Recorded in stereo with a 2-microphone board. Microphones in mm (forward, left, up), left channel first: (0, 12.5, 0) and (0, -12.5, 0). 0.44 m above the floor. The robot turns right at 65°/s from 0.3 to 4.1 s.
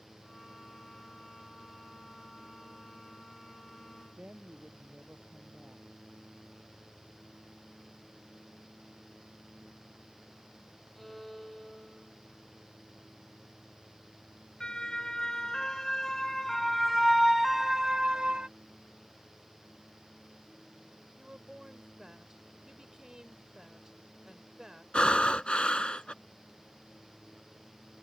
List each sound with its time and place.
4.2 s a woman speaking: 80° right
10.9 s a violin: 10° left (ahead or behind)
14.6 s a siren: 35° left (ahead or behind); by 18.5 s 45° right (ahead or behind)
21.2 s a woman speaking: 30° right (ahead or behind)
24.9 s breathing: 45° left (ahead or behind)